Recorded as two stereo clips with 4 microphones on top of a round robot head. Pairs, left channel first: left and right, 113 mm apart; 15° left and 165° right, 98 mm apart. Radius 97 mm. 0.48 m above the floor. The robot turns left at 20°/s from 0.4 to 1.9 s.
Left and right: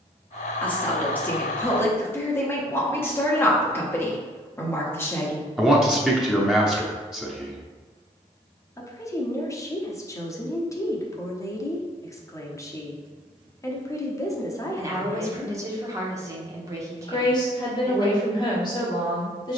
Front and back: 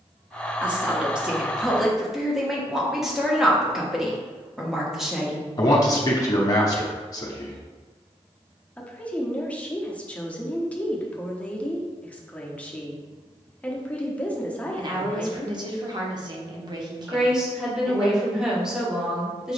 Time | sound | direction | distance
0.6 | a woman speaking | 140° left | 1.1 m
5.6 | a man speaking | 5° right | 0.8 m
8.8 | a woman speaking | 75° left | 1.0 m
14.8 | a woman speaking | 145° right | 1.1 m
17.1 | a woman speaking | 110° left | 1.7 m